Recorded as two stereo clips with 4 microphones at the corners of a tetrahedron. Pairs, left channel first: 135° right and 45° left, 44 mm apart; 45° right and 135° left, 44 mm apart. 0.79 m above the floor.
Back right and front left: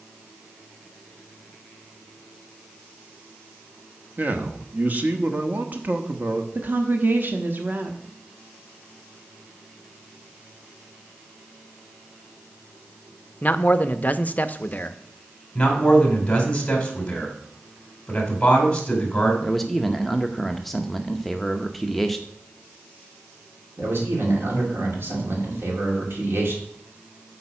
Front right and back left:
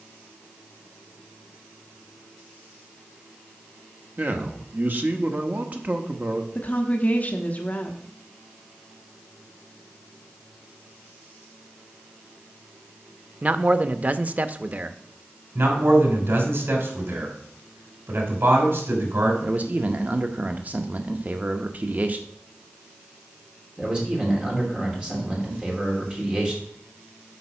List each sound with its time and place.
4.2 s a man speaking: 90° left, 1.1 m
6.5 s a woman speaking: 5° left, 1.0 m
13.4 s a man speaking: straight behind, 0.5 m
15.6 s a man speaking: 150° left, 3 m
19.4 s a man speaking: 135° left, 0.6 m
23.8 s a man speaking: 65° left, 3 m